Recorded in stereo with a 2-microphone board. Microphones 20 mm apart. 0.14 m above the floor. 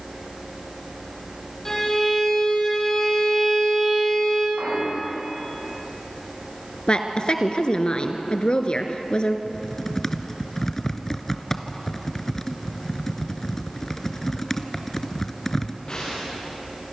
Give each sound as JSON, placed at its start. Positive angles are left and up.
{"t": 1.6, "sound": "a violin", "side_deg": 25, "distance_m": 6.0}
{"t": 4.6, "sound": "a clunk", "side_deg": -40, "distance_m": 4.0}
{"t": 6.9, "sound": "a woman speaking", "side_deg": 45, "distance_m": 1.9}
{"t": 9.4, "sound": "typing on a keyboard", "side_deg": 20, "distance_m": 1.3}
{"t": 15.9, "sound": "an explosion", "side_deg": 40, "distance_m": 9.5}